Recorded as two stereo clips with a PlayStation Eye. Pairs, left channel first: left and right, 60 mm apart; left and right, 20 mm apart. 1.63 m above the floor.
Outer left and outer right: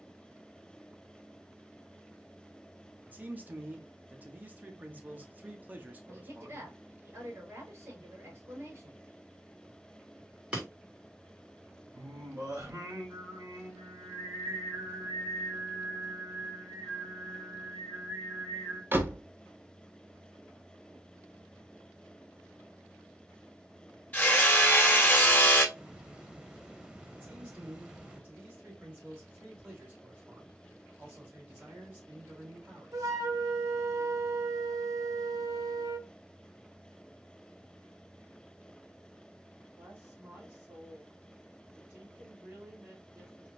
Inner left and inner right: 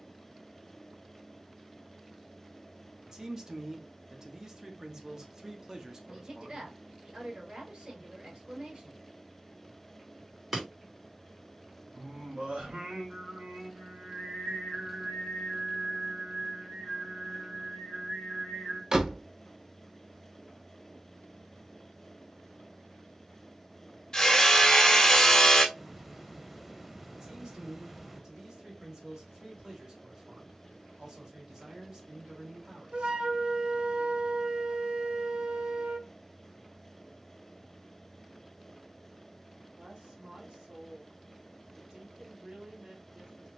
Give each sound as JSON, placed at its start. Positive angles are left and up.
{"t": 3.1, "sound": "a man speaking", "side_deg": -30, "distance_m": 0.8}
{"t": 6.0, "sound": "a woman speaking", "side_deg": -40, "distance_m": 3.5}
{"t": 10.5, "sound": "breaking glass", "side_deg": -20, "distance_m": 2.5}
{"t": 11.9, "sound": "singing", "side_deg": -55, "distance_m": 3.0}
{"t": 18.9, "sound": "a door slam", "side_deg": -35, "distance_m": 0.8}
{"t": 24.1, "sound": "hammering", "side_deg": 30, "distance_m": 1.4}
{"t": 25.8, "sound": "a hiss", "side_deg": -10, "distance_m": 0.7}
{"t": 27.2, "sound": "a man speaking", "side_deg": -30, "distance_m": 3.0}
{"t": 32.9, "sound": "a flute", "side_deg": -70, "distance_m": 0.8}
{"t": 39.8, "sound": "a woman speaking", "side_deg": -40, "distance_m": 3.0}